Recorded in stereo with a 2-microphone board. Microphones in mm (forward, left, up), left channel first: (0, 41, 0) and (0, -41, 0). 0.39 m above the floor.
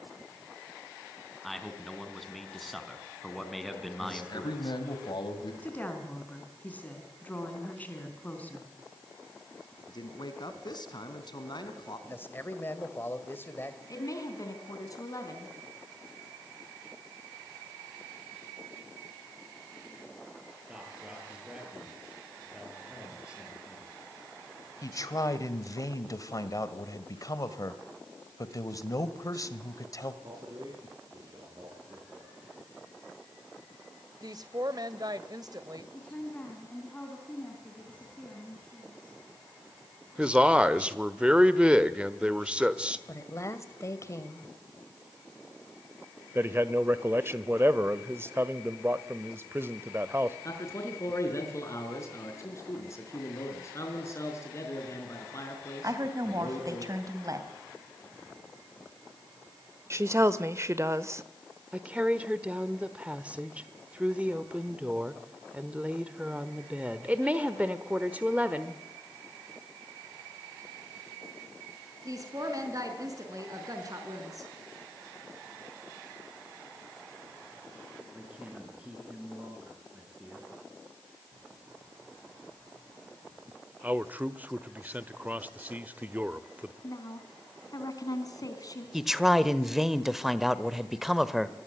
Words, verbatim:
I hope no one was made to suffer for what may have been my influence. Every man will follow the... Sit down, Barbara, he said, drawing her chair closer. I didn't wake up this time until nine o'clock. Thus every man will follow this or that. It may have been a quarter to eleven. Doc dropped his crackers, felt cramp snap through. He tried in vain to find out what had become of her, but there was no person who could tell. These four men died instantly. He turned round and beheld a female figure disappear in the trees. His eyes were very big, and they were set. But at last they came. That he had no recollection whatever of his having been brought from his prison to that house. After twenty-four eventful hours, our two students of human motives found themselves together again by the fireplace. I heard no more, for they turned and left. She tells me she does. I carried her down the passage, through the open door, and laid her on the bed. It may have been a quarter to eleven. These four men died instantly of gunshot wounds. We cannot keep him longer, I fear. Our troops were to be sent across the seas to Europe. For... Now, I reckon I'm safe, she... He tried in vain to find out what had become of her,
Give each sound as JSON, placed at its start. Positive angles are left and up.
{"t": 1.4, "sound": "a man speaking", "side_deg": 0, "distance_m": 3.0}
{"t": 4.0, "sound": "a man speaking", "side_deg": 65, "distance_m": 3.5}
{"t": 5.6, "sound": "a woman speaking", "side_deg": 20, "distance_m": 4.5}
{"t": 9.9, "sound": "a man speaking", "side_deg": 60, "distance_m": 3.0}
{"t": 12.1, "sound": "a man speaking", "side_deg": 25, "distance_m": 2.0}
{"t": 13.9, "sound": "a woman speaking", "side_deg": 45, "distance_m": 4.5}
{"t": 20.7, "sound": "a man speaking", "side_deg": -10, "distance_m": 7.5}
{"t": 24.8, "sound": "a man speaking", "side_deg": 45, "distance_m": 1.7}
{"t": 30.2, "sound": "a man speaking", "side_deg": -50, "distance_m": 5.0}
{"t": 34.2, "sound": "a woman speaking", "side_deg": -50, "distance_m": 1.3}
{"t": 35.9, "sound": "a woman speaking", "side_deg": 15, "distance_m": 4.0}
{"t": 40.2, "sound": "a man speaking", "side_deg": -15, "distance_m": 1.1}
{"t": 43.1, "sound": "a woman speaking", "side_deg": 35, "distance_m": 1.9}
{"t": 46.4, "sound": "a man speaking", "side_deg": -30, "distance_m": 1.2}
{"t": 50.5, "sound": "a man speaking", "side_deg": 35, "distance_m": 5.0}
{"t": 55.8, "sound": "a woman speaking", "side_deg": -45, "distance_m": 3.0}
{"t": 59.9, "sound": "a woman speaking", "side_deg": -35, "distance_m": 1.0}
{"t": 61.7, "sound": "a woman speaking", "side_deg": -15, "distance_m": 1.3}
{"t": 67.0, "sound": "a woman speaking", "side_deg": -15, "distance_m": 1.3}
{"t": 72.0, "sound": "a woman speaking", "side_deg": -45, "distance_m": 4.5}
{"t": 78.1, "sound": "a man speaking", "side_deg": -20, "distance_m": 5.5}
{"t": 83.8, "sound": "a man speaking", "side_deg": -20, "distance_m": 1.0}
{"t": 86.8, "sound": "a woman speaking", "side_deg": 45, "distance_m": 3.5}
{"t": 88.9, "sound": "a man speaking", "side_deg": -5, "distance_m": 1.2}